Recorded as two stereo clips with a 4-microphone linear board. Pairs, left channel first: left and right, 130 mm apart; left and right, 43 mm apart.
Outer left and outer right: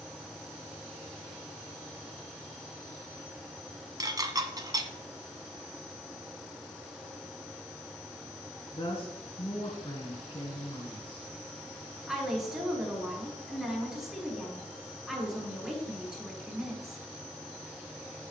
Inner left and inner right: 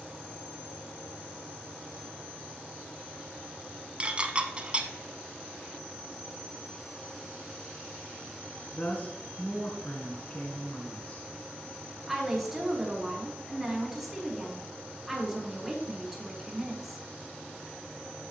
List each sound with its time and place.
4.0 s dishes clattering: 30° right (ahead or behind), 0.9 m
8.7 s a woman speaking: 40° left (ahead or behind), 1.7 m
12.1 s a woman speaking: 5° right (ahead or behind), 4 m